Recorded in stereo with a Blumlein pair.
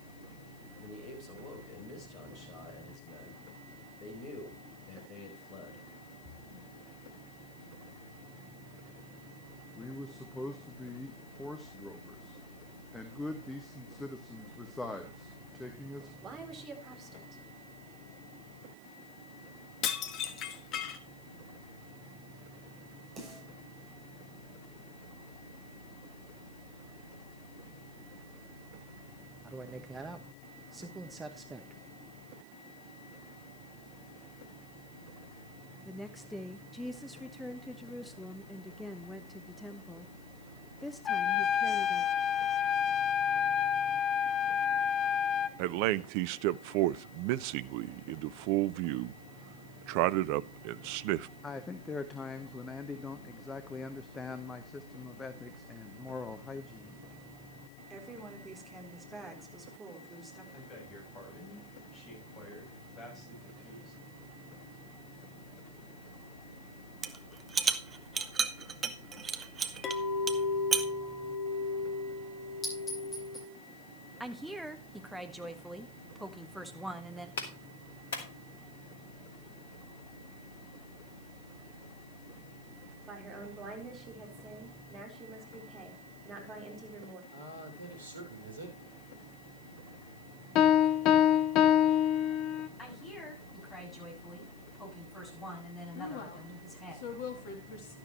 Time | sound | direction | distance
0.8 | a man speaking | 35° left | 4.5 m
6.2 | a splash | 45° left | 4 m
9.8 | a man speaking | 10° left | 1.6 m
16.2 | a woman speaking | 30° right | 3 m
19.8 | dishes clattering | 35° left | 1.2 m
23.2 | a snare drum | 30° right | 7 m
29.4 | a man speaking | 10° right | 1.3 m
35.9 | a woman speaking | 5° left | 0.9 m
41.0 | a trumpet | 25° left | 0.6 m
45.6 | a man speaking | 45° right | 0.5 m
51.4 | a man speaking | 15° left | 0.9 m
57.9 | a woman speaking | 15° right | 3.5 m
60.5 | a man speaking | 25° left | 7.5 m
67.0 | a rattle | 20° right | 1.0 m
69.8 | a clink | 30° left | 1.6 m
72.6 | a clink | 15° left | 9.5 m
74.2 | a woman speaking | 5° right | 1.5 m
77.4 | a clap | 60° left | 2 m
83.1 | a woman speaking | 25° right | 4 m
87.3 | a man speaking | 65° right | 4 m
90.5 | a piano | 40° left | 1.1 m
92.8 | a woman speaking | 15° left | 7.5 m
96.0 | a woman speaking | 50° left | 3 m